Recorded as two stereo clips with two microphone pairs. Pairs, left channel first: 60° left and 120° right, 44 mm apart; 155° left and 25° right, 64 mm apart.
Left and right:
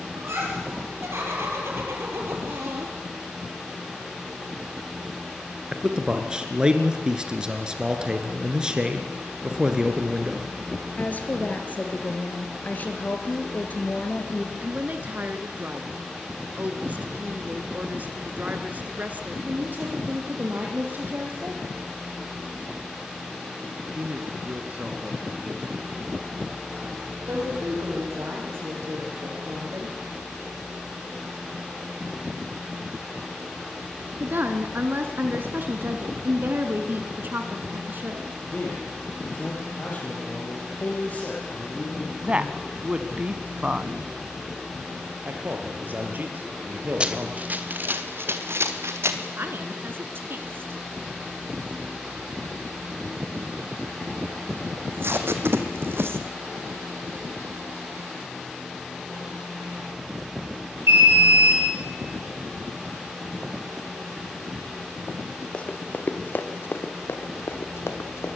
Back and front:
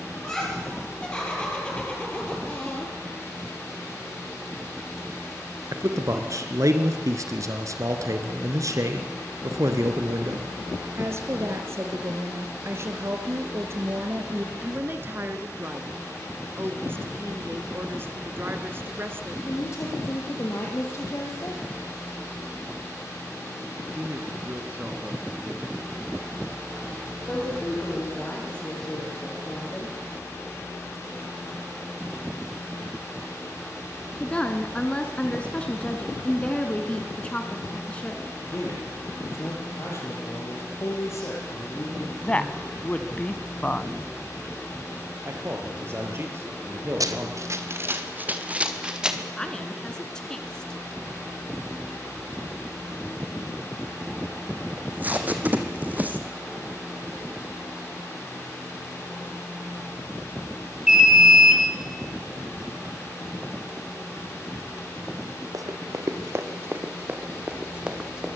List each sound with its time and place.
0.1 s laughter: 125° right, 5.5 m; by 2.9 s 140° right, 4 m
5.7 s a man speaking: 45° right, 2 m
11.0 s a woman speaking: 20° left, 3 m
14.6 s a woman speaking: 70° right, 2 m
19.4 s a woman speaking: 160° right, 6 m
23.8 s a man speaking: 75° right, 2.5 m
27.3 s a woman speaking: 140° right, 9 m
34.2 s a woman speaking: 135° right, 2 m
38.4 s a man speaking: 115° left, 6.5 m
42.2 s a woman speaking: 155° right, 1.1 m
45.2 s a man speaking: 75° right, 5 m
47.0 s running footsteps: 50° right, 2.5 m; by 49.2 s 105° right, 3.5 m
49.4 s a woman speaking: 125° right, 2.5 m
54.8 s tape being pulled: 90° right, 2.5 m
60.9 s an alarm: 105° right, 8.5 m
65.5 s running footsteps: straight ahead, 2.5 m; by 68.4 s 55° left, 4 m